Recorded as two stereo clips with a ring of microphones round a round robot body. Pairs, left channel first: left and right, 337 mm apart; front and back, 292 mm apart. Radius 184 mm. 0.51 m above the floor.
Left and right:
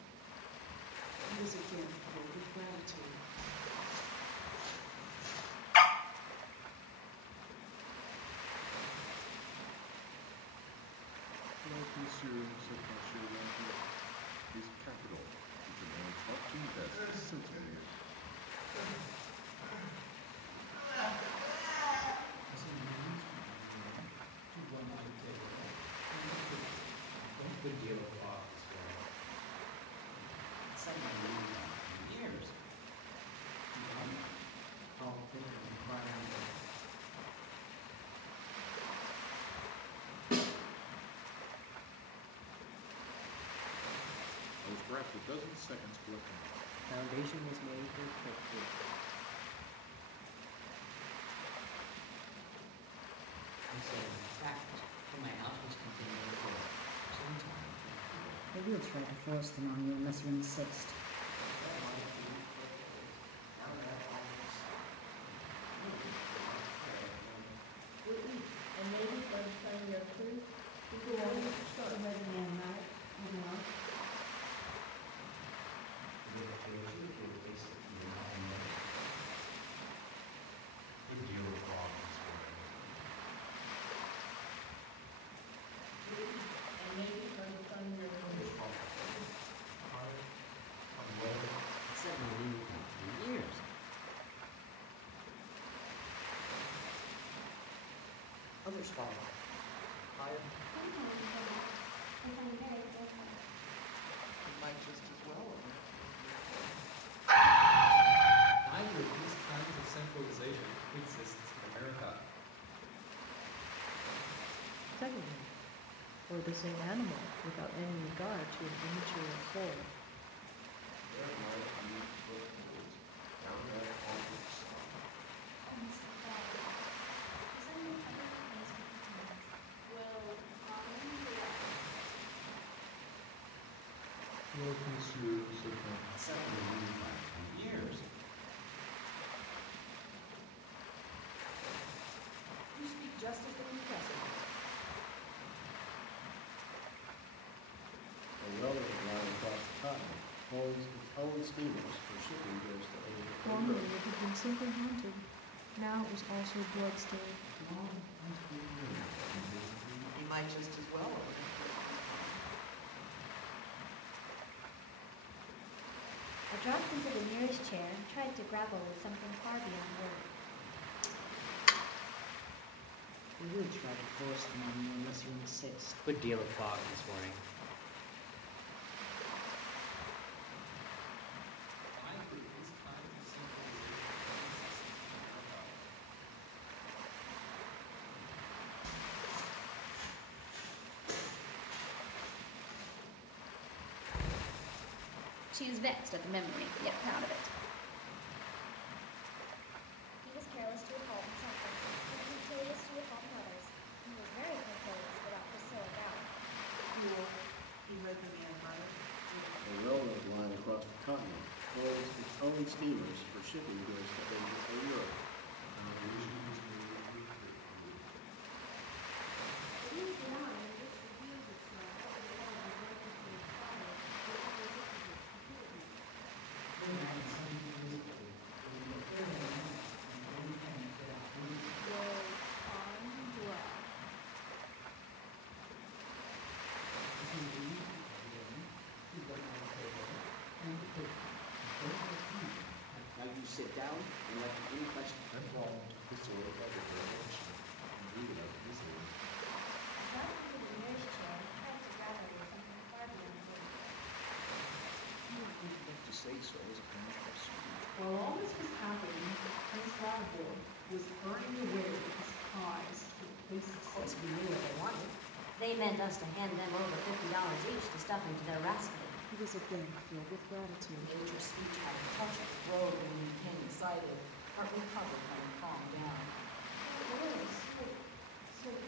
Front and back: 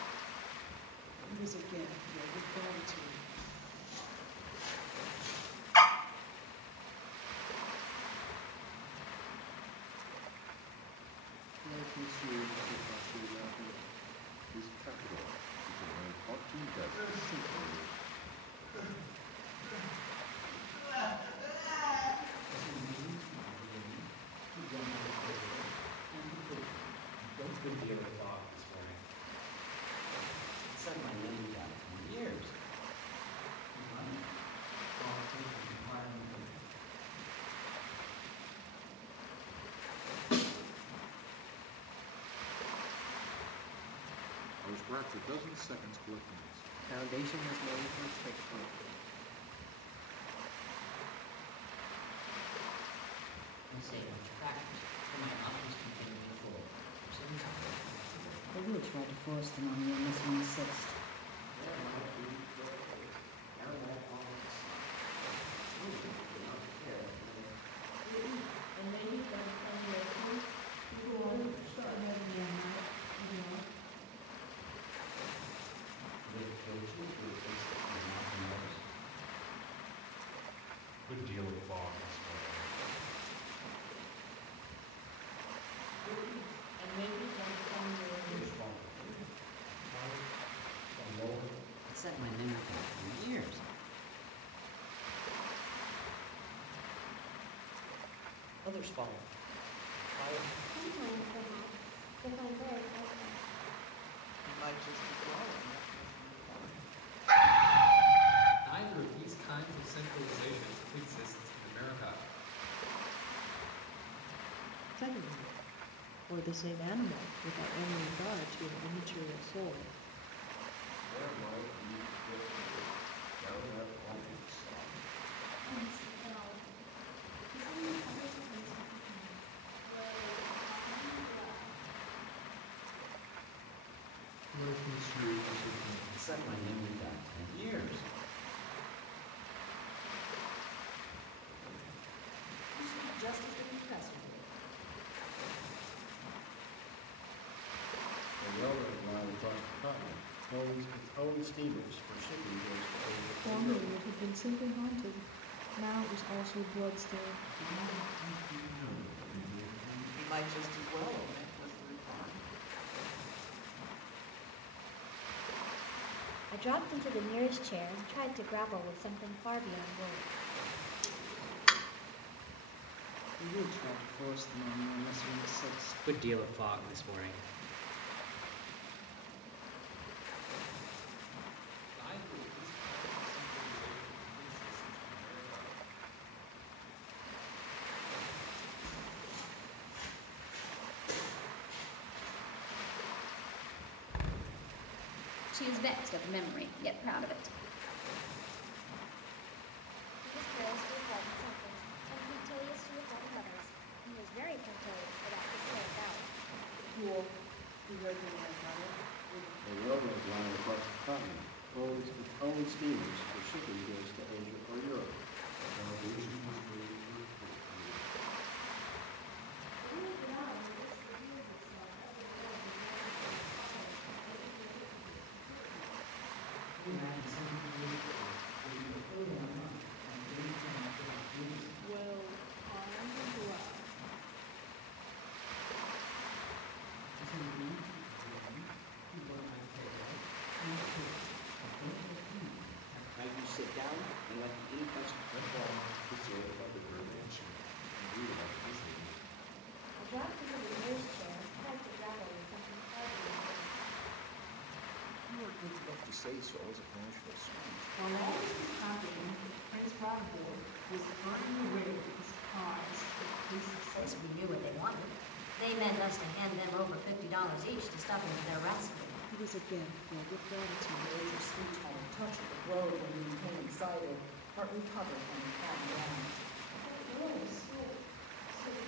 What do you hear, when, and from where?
1.3 s a woman speaking: 125° right, 1.3 m
3.4 s footsteps: 55° right, 1.6 m; by 5.5 s 20° left, 1.2 m
5.7 s a dog barking: 80° left, 0.5 m
11.6 s a man speaking: 110° right, 0.8 m
16.9 s crying: 65° right, 5.5 m
22.5 s a man speaking: 105° right, 3.5 m
27.6 s a man speaking: 35° right, 1.8 m
30.7 s a man speaking: 85° right, 2.0 m
33.7 s a man speaking: 40° right, 4.5 m
40.3 s a snare drum: 30° right, 1.4 m
44.6 s a man speaking: 115° left, 1.2 m
46.8 s a man speaking: 85° right, 0.7 m
53.7 s a man speaking: 30° right, 1.8 m
58.5 s a woman speaking: 55° right, 0.7 m
61.6 s a man speaking: 65° right, 4.5 m
68.0 s a woman speaking: 50° right, 1.4 m
71.0 s a woman speaking: 5° left, 5 m
76.2 s a man speaking: 60° right, 2.5 m
81.1 s a man speaking: 85° right, 3.5 m
86.0 s a woman speaking: 90° right, 4.5 m
88.2 s a man speaking: 115° right, 1.9 m
91.9 s a man speaking: 135° left, 1.1 m
98.7 s a man speaking: 160° left, 1.2 m
100.8 s a woman speaking: 100° right, 1.4 m
104.5 s a woman speaking: 45° left, 1.1 m
107.3 s a scream: 130° right, 1.2 m
108.6 s a man speaking: 15° right, 2.5 m
115.0 s a woman speaking: 10° left, 0.8 m
121.1 s a man speaking: 70° right, 2.5 m
125.6 s a woman speaking: 95° right, 3.5 m
129.8 s a woman speaking: 15° right, 2 m
134.5 s a man speaking: 10° left, 2.5 m
136.1 s a man speaking: 80° right, 2.5 m
142.8 s a woman speaking: 15° right, 2.5 m
148.4 s a man speaking: 20° left, 1.2 m
153.4 s a woman speaking: 125° right, 0.8 m
157.4 s a man speaking: 15° right, 4.5 m
160.2 s a woman speaking: 110° right, 1.6 m
166.5 s a woman speaking: 45° left, 1.0 m
171.0 s a pop: 80° left, 0.8 m
173.4 s a woman speaking: 30° right, 1.1 m
176.1 s a man speaking: 170° left, 0.9 m
182.0 s a man speaking: 85° right, 2 m
188.8 s footsteps: 60° right, 1.0 m; by 192.9 s 25° right, 4 m
194.1 s a door slam: 25° left, 1.2 m
195.5 s a woman speaking: 40° right, 1.0 m
200.2 s a woman speaking: 35° left, 0.9 m
206.9 s a woman speaking: 120° right, 2.0 m
209.6 s a man speaking: 115° right, 1.0 m
215.6 s a man speaking: 65° right, 3.5 m
219.8 s a woman speaking: 5° right, 4 m
226.7 s a man speaking: 70° right, 5 m
231.8 s a woman speaking: straight behind, 0.9 m
237.2 s a man speaking: 10° right, 3 m
243.2 s a man speaking: 150° right, 1.2 m
245.3 s a man speaking: 55° right, 1.3 m
250.0 s a woman speaking: 110° right, 2.5 m
255.3 s a man speaking: 110° left, 0.8 m
258.0 s a woman speaking: 10° right, 4.5 m
263.7 s a woman speaking: 10° left, 1.7 m
269.3 s a woman speaking: 15° right, 0.8 m
270.9 s a woman speaking: 100° right, 1.8 m
276.8 s a woman speaking: 35° right, 4.5 m